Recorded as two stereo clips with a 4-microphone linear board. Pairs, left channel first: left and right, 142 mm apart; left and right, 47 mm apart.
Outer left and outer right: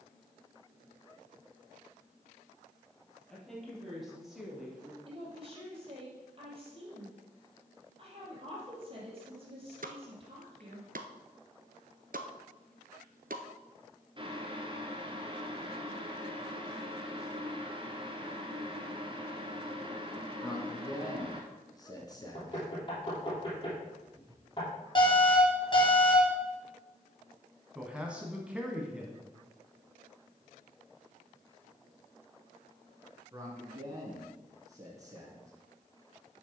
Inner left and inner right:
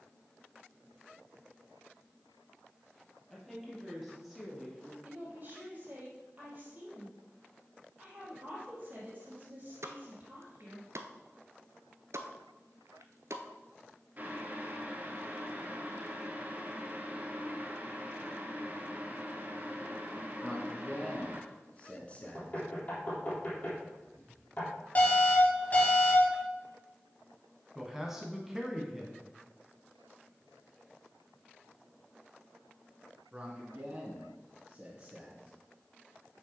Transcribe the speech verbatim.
I thank you very sincerely for... You know, be sure to say, I, Stephen. I haven't often said it since Miss Stacy taught here. Again, said Sally. Kohasebu carried him. Wrong again, said Sally.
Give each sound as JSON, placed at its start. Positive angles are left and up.
{"t": 3.3, "sound": "a woman speaking", "side_deg": 5, "distance_m": 3.5}
{"t": 5.1, "sound": "a woman speaking", "side_deg": -40, "distance_m": 4.5}
{"t": 9.8, "sound": "a pop", "side_deg": -70, "distance_m": 0.7}
{"t": 14.2, "sound": "boiling", "side_deg": -35, "distance_m": 1.3}
{"t": 20.4, "sound": "a man speaking", "side_deg": 25, "distance_m": 2.0}
{"t": 22.4, "sound": "knocking", "side_deg": 30, "distance_m": 3.5}
{"t": 24.9, "sound": "an alarm", "side_deg": 30, "distance_m": 4.0}
{"t": 27.8, "sound": "a man speaking", "side_deg": -5, "distance_m": 1.4}
{"t": 33.3, "sound": "a man speaking", "side_deg": -25, "distance_m": 2.5}